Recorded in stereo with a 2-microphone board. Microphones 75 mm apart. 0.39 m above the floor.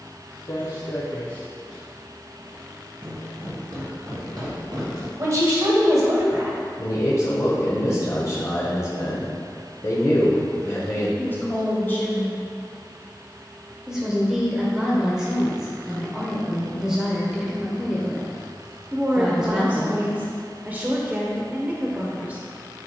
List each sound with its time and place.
0.5 s footsteps: 50° left (ahead or behind), 1.8 m; by 5.1 s 60° right (ahead or behind), 4 m
5.2 s a woman speaking: 50° right (ahead or behind), 1.7 m
6.8 s a man speaking: 45° left (ahead or behind), 1.0 m
11.2 s a woman speaking: 30° left (ahead or behind), 1.7 m
13.9 s a woman speaking: 5° right (ahead or behind), 1.0 m
18.9 s a woman speaking: 20° right (ahead or behind), 0.8 m